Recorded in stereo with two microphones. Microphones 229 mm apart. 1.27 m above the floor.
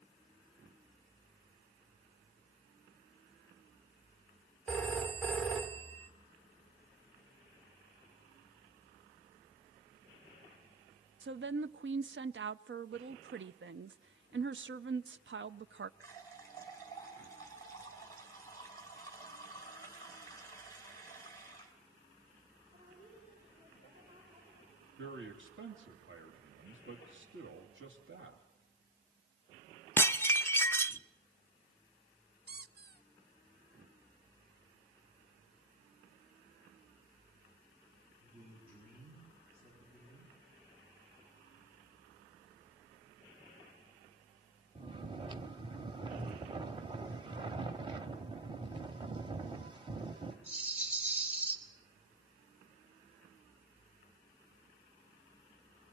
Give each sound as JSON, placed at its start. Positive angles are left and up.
{"t": 4.7, "sound": "a phone ringing", "side_deg": 5, "distance_m": 2.0}
{"t": 11.2, "sound": "a woman speaking", "side_deg": -55, "distance_m": 0.5}
{"t": 16.0, "sound": "a running tap", "side_deg": 15, "distance_m": 3.5}
{"t": 22.7, "sound": "a woman speaking", "side_deg": -30, "distance_m": 7.0}
{"t": 25.0, "sound": "a man speaking", "side_deg": -55, "distance_m": 2.5}
{"t": 30.0, "sound": "dishes clattering", "side_deg": 10, "distance_m": 0.5}
{"t": 32.5, "sound": "a squeak", "side_deg": -45, "distance_m": 0.6}
{"t": 38.2, "sound": "a man speaking", "side_deg": -45, "distance_m": 7.0}
{"t": 44.8, "sound": "snoring", "side_deg": -20, "distance_m": 1.1}
{"t": 50.5, "sound": "a rattle", "side_deg": -5, "distance_m": 2.0}